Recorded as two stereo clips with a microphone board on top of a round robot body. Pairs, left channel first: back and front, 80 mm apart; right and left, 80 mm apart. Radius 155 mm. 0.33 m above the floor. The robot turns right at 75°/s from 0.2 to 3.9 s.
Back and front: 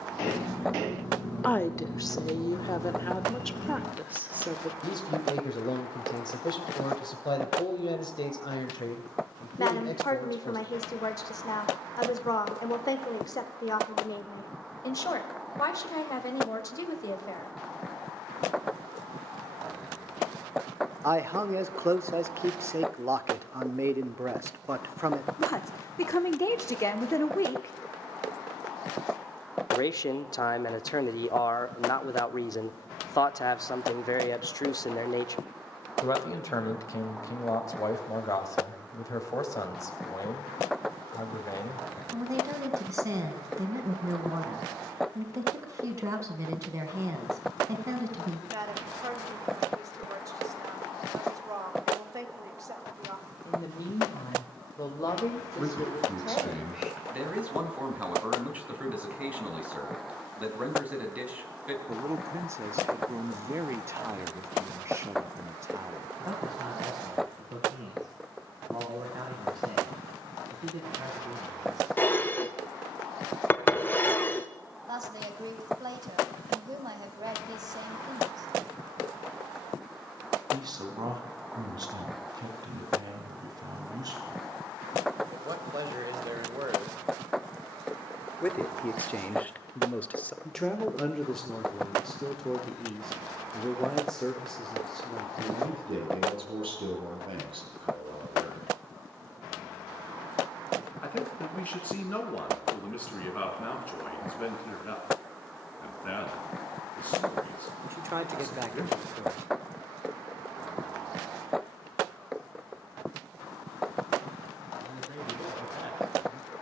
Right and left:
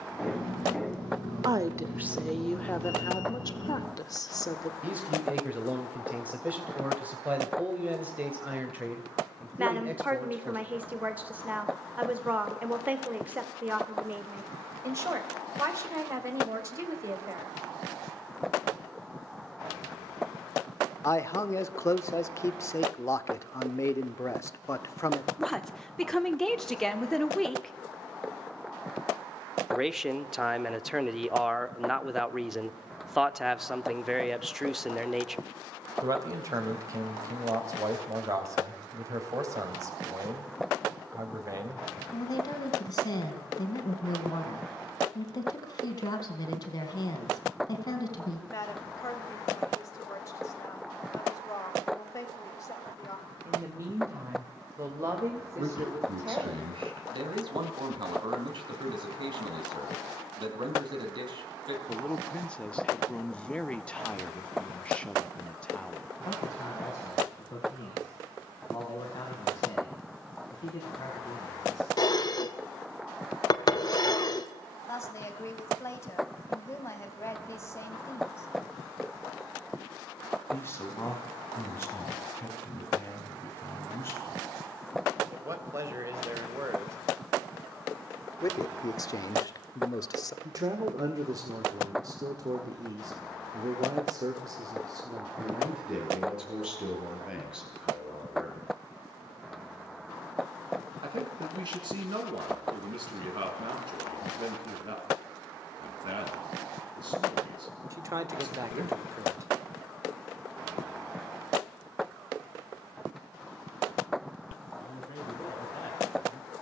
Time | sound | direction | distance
1.4 | a woman speaking | 110° left | 1.8 m
4.8 | a man speaking | 160° left | 2 m
9.6 | a woman speaking | 155° left | 1.8 m
14.8 | a woman speaking | 140° left | 3 m
21.0 | a man speaking | 45° right | 1.2 m
25.4 | a woman speaking | 170° right | 1.7 m
29.7 | a man speaking | 175° left | 1.1 m
36.0 | a man speaking | 135° left | 3.5 m
42.1 | a woman speaking | 50° right | 3.5 m
48.5 | a woman speaking | 45° right | 3 m
53.5 | a woman speaking | 140° left | 2.5 m
55.6 | a man speaking | 85° left | 5.5 m
57.1 | a man speaking | 70° left | 4 m
61.9 | a man speaking | 25° right | 1.0 m
66.2 | a man speaking | 40° right | 4.5 m
72.0 | dishes clattering | 115° right | 1.2 m
74.9 | a woman speaking | 35° right | 2.5 m
80.5 | a man speaking | 30° right | 4 m
85.3 | a man speaking | 40° left | 2.5 m
88.4 | a man speaking | 115° right | 1.4 m
90.4 | a man speaking | 100° left | 2 m
95.4 | a man speaking | 10° left | 7.5 m
101.0 | a man speaking | 110° left | 5.5 m
107.9 | a man speaking | 50° left | 1.8 m
114.8 | a man speaking | 30° right | 3.5 m